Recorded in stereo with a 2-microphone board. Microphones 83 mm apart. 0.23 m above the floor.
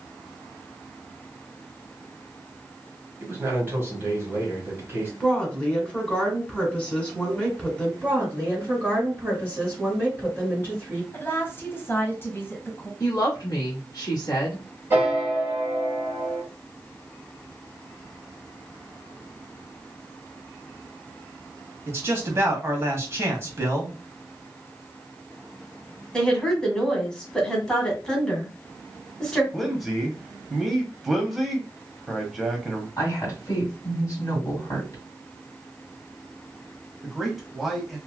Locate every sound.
3.2 s a man speaking: 25° right (ahead or behind), 1.6 m
5.2 s a woman speaking: 10° left (ahead or behind), 1.5 m
8.0 s a woman speaking: 20° right (ahead or behind), 1.8 m
11.1 s a woman speaking: 25° left (ahead or behind), 1.1 m
13.0 s a woman speaking: 45° left (ahead or behind), 1.4 m
14.9 s a piano: 25° right (ahead or behind), 1.7 m
21.9 s a man speaking: 30° right (ahead or behind), 1.1 m
26.1 s a woman speaking: 10° left (ahead or behind), 1.4 m
29.5 s a man speaking: centre (ahead or behind), 0.9 m
33.0 s a woman speaking: 40° left (ahead or behind), 2.0 m
37.0 s a man speaking: centre (ahead or behind), 1.2 m